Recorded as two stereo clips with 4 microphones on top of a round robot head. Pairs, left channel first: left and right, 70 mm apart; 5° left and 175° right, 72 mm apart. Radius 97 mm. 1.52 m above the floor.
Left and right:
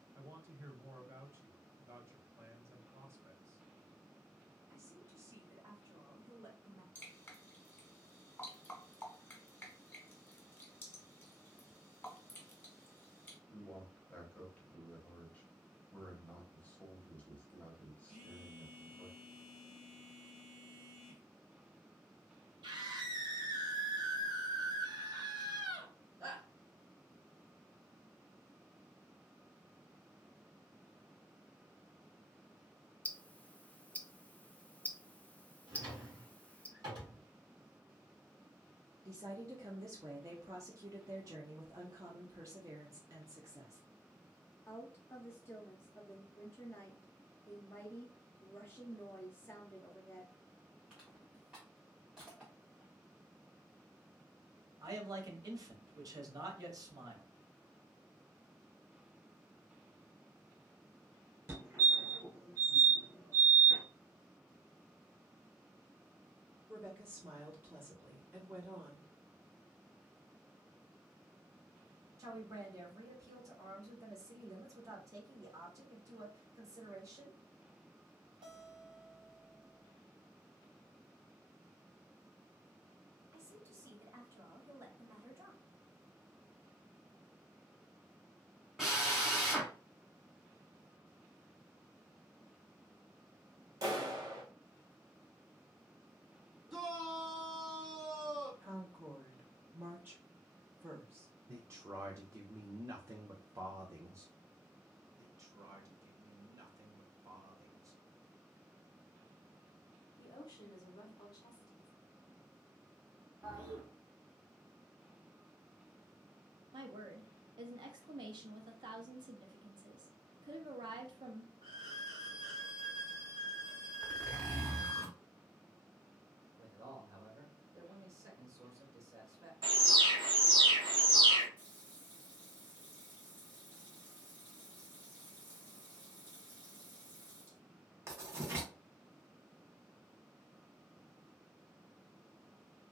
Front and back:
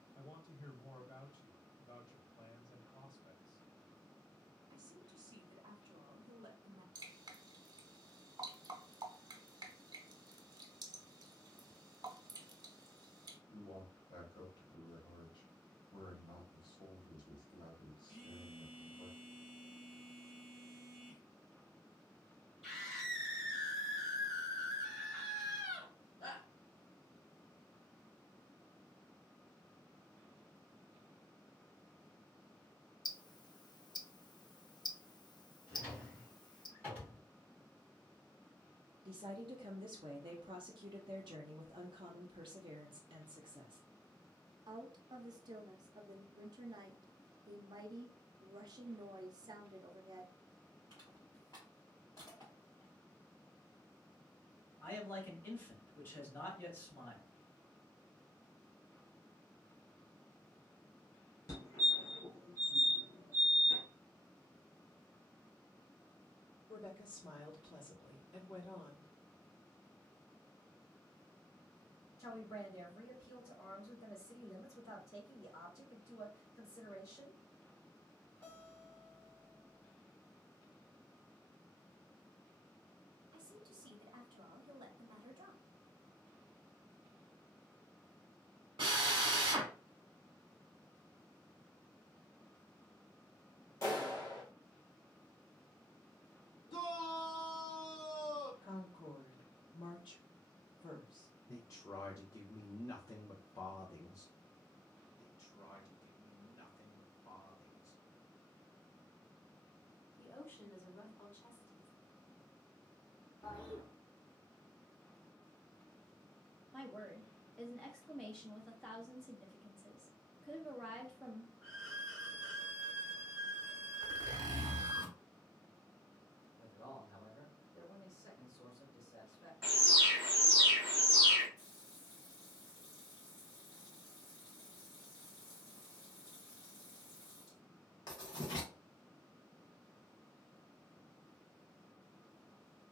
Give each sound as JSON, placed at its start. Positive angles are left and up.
{"t": 0.1, "sound": "a man speaking", "azimuth_deg": -35, "distance_m": 0.7}
{"t": 4.7, "sound": "a woman speaking", "azimuth_deg": -145, "distance_m": 0.8}
{"t": 7.0, "sound": "dripping", "azimuth_deg": 155, "distance_m": 0.9}
{"t": 13.5, "sound": "a man speaking", "azimuth_deg": 20, "distance_m": 1.1}
{"t": 18.1, "sound": "a phone buzzing", "azimuth_deg": -20, "distance_m": 1.9}
{"t": 22.6, "sound": "a scream", "azimuth_deg": -85, "distance_m": 1.4}
{"t": 26.2, "sound": "a shout", "azimuth_deg": -30, "distance_m": 1.7}
{"t": 33.0, "sound": "ticking", "azimuth_deg": 20, "distance_m": 0.7}
{"t": 35.7, "sound": "a drawer", "azimuth_deg": -65, "distance_m": 2.0}
{"t": 39.0, "sound": "a woman speaking", "azimuth_deg": -145, "distance_m": 0.6}
{"t": 44.7, "sound": "a woman speaking", "azimuth_deg": 155, "distance_m": 0.6}
{"t": 50.9, "sound": "crushing", "azimuth_deg": -20, "distance_m": 1.0}
{"t": 54.8, "sound": "a man speaking", "azimuth_deg": -55, "distance_m": 1.5}
{"t": 61.5, "sound": "a fire alarm", "azimuth_deg": -35, "distance_m": 1.9}
{"t": 66.7, "sound": "a woman speaking", "azimuth_deg": -30, "distance_m": 1.3}
{"t": 72.2, "sound": "a woman speaking", "azimuth_deg": -45, "distance_m": 1.6}
{"t": 78.4, "sound": "a guitar", "azimuth_deg": -70, "distance_m": 1.5}
{"t": 83.3, "sound": "a woman speaking", "azimuth_deg": -150, "distance_m": 0.8}
{"t": 88.8, "sound": "a drill", "azimuth_deg": 180, "distance_m": 1.0}
{"t": 93.8, "sound": "a clap", "azimuth_deg": -50, "distance_m": 1.4}
{"t": 96.7, "sound": "a shout", "azimuth_deg": -20, "distance_m": 1.3}
{"t": 98.6, "sound": "a woman speaking", "azimuth_deg": -30, "distance_m": 1.1}
{"t": 101.5, "sound": "a man speaking", "azimuth_deg": -40, "distance_m": 0.6}
{"t": 105.2, "sound": "a man speaking", "azimuth_deg": -45, "distance_m": 1.3}
{"t": 110.2, "sound": "a woman speaking", "azimuth_deg": 65, "distance_m": 1.0}
{"t": 113.4, "sound": "a toilet flushing", "azimuth_deg": -45, "distance_m": 1.4}
{"t": 116.7, "sound": "a woman speaking", "azimuth_deg": -80, "distance_m": 0.5}
{"t": 121.6, "sound": "a violin", "azimuth_deg": -75, "distance_m": 2.0}
{"t": 124.0, "sound": "a zipper", "azimuth_deg": 160, "distance_m": 1.0}
{"t": 126.6, "sound": "a man speaking", "azimuth_deg": -45, "distance_m": 1.2}
{"t": 129.6, "sound": "an alarm", "azimuth_deg": -90, "distance_m": 1.4}
{"t": 131.6, "sound": "a running tap", "azimuth_deg": -30, "distance_m": 2.0}
{"t": 138.1, "sound": "writing", "azimuth_deg": -35, "distance_m": 0.9}